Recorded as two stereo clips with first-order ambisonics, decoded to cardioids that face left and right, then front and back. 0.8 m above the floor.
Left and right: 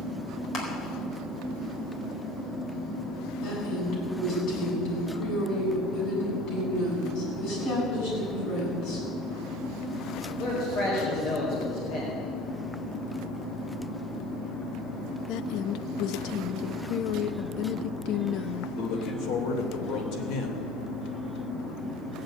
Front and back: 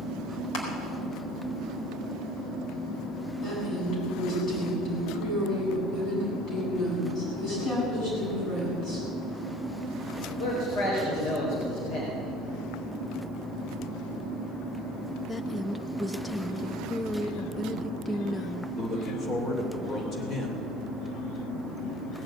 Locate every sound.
0.5 s crushing: 30° left, 4 m
3.4 s a woman speaking: 55° left, 7.5 m
10.3 s a man speaking: 40° left, 4 m
15.3 s a woman speaking: 80° left, 0.7 m
18.8 s a woman speaking: 65° left, 3 m